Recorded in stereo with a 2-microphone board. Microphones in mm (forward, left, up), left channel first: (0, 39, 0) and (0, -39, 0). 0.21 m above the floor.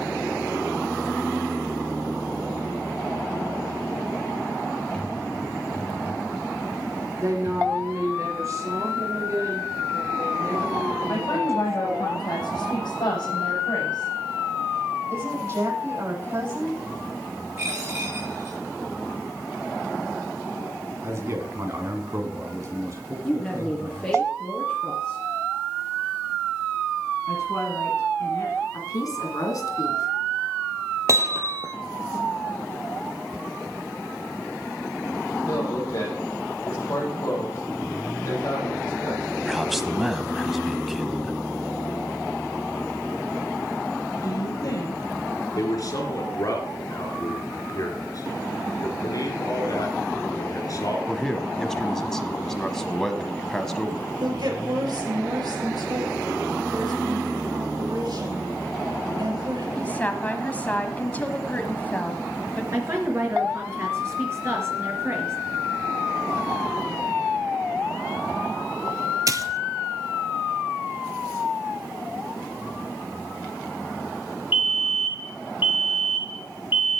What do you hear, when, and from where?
4.9 s footsteps: 15° left (ahead or behind), 5 m; by 7.9 s 45° left (ahead or behind), 8 m
7.2 s a woman speaking: 40° right (ahead or behind), 3.5 m
11.1 s a woman speaking: 70° left (ahead or behind), 8.5 m
15.1 s a woman speaking: 35° right (ahead or behind), 6.5 m
17.6 s a dropped coin: 35° right (ahead or behind), 5 m
21.0 s a man speaking: 40° right (ahead or behind), 2 m
23.2 s a woman speaking: 5° left (ahead or behind), 2 m
27.3 s a woman speaking: 40° left (ahead or behind), 1.6 m
28.7 s a woman speaking: 50° left (ahead or behind), 2 m
31.1 s hammering: 40° right (ahead or behind), 1.4 m
35.5 s a man speaking: 45° left (ahead or behind), 8 m
39.5 s a man speaking: 5° right (ahead or behind), 1.0 m
44.2 s a woman speaking: 50° left (ahead or behind), 5 m
45.5 s a man speaking: 50° left (ahead or behind), 3 m
51.1 s a man speaking: 5° left (ahead or behind), 1.1 m
54.2 s a woman speaking: 65° right (ahead or behind), 4.5 m
59.8 s a woman speaking: 20° left (ahead or behind), 1.1 m
62.7 s a woman speaking: 35° right (ahead or behind), 3 m
69.3 s a splash: 50° right (ahead or behind), 0.8 m
74.5 s a fire alarm: 25° right (ahead or behind), 2.5 m